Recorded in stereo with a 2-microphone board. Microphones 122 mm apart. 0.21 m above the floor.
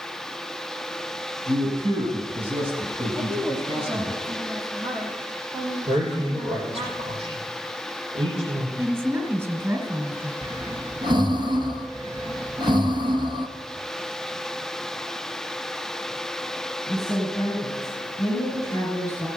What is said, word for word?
You appear to possess the privilege of possible. Very few rights. eighteen. Sie haben zum Teil vermutet. You say thanks. Maybe the travelers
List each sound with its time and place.
1.5 s a man speaking: 45° right (ahead or behind), 4.5 m
3.1 s a woman speaking: centre (ahead or behind), 7 m
5.9 s a man speaking: 50° right (ahead or behind), 7 m
8.8 s a woman speaking: 15° right (ahead or behind), 1.7 m
10.4 s breathing: 40° right (ahead or behind), 1.0 m
16.9 s a woman speaking: 40° left (ahead or behind), 3.5 m